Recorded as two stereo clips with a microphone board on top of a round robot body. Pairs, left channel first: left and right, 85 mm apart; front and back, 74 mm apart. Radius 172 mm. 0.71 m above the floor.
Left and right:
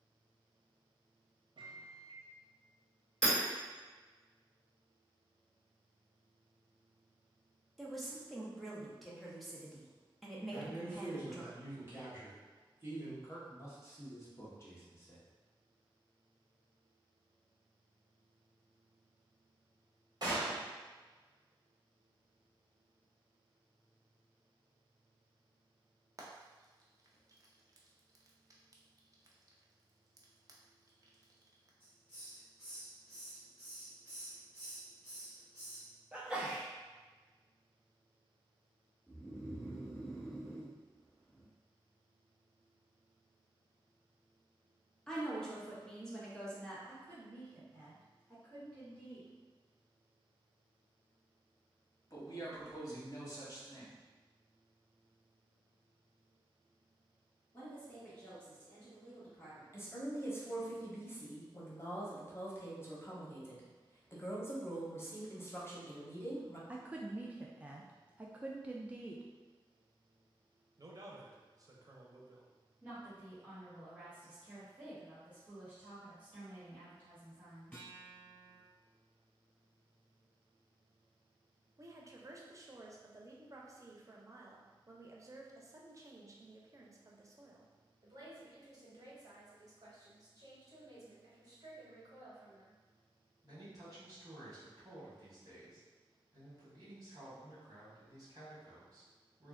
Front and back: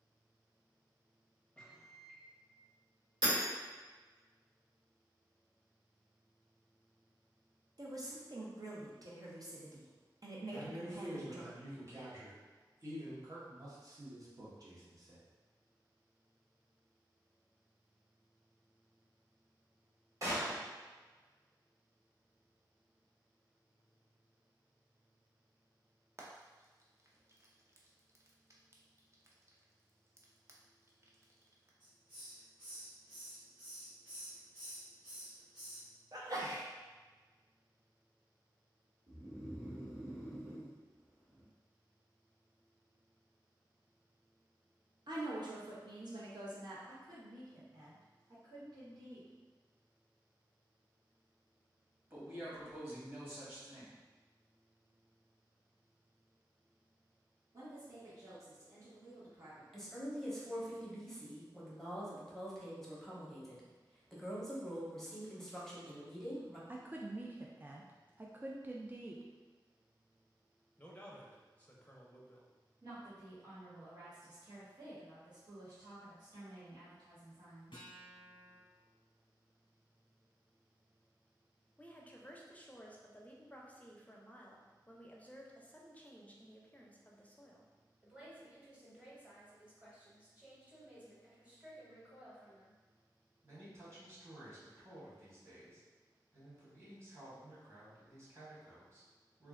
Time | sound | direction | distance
1.6 | a microwave | 80° right | 0.7 m
3.2 | hammering | 175° left | 1.6 m
7.8 | a woman speaking | straight behind | 0.9 m
10.5 | a man speaking | 145° right | 1.5 m
13.2 | a man speaking | 145° left | 0.9 m
20.2 | a gunshot | 135° right | 1.0 m
26.2 | frying | 130° right | 0.7 m
31.8 | a hiss | 160° left | 0.6 m
36.1 | a sneeze | 165° right | 1.1 m
39.1 | snoring | straight behind | 1.1 m
45.1 | a woman speaking | 170° left | 1.0 m
46.9 | a woman speaking | 165° left | 1.4 m
52.1 | a man speaking | 125° left | 1.5 m
57.5 | a woman speaking | 160° left | 1.2 m
59.7 | a woman speaking | 80° left | 1.1 m
66.7 | a woman speaking | 145° right | 0.5 m
70.8 | a man speaking | 65° right | 0.7 m
72.8 | a woman speaking | 160° right | 1.4 m
77.7 | a guitar | 10° left | 0.8 m
81.8 | a woman speaking | 60° right | 0.7 m
88.0 | a woman speaking | 110° right | 1.5 m
93.4 | a man speaking | 135° right | 1.5 m